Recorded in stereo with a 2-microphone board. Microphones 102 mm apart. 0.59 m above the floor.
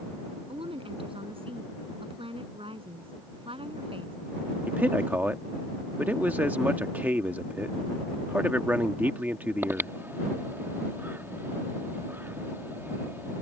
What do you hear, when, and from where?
0.5 s a woman speaking: 70° right (ahead or behind)
4.7 s a man speaking: 15° right (ahead or behind)
9.6 s breathing: 20° right (ahead or behind)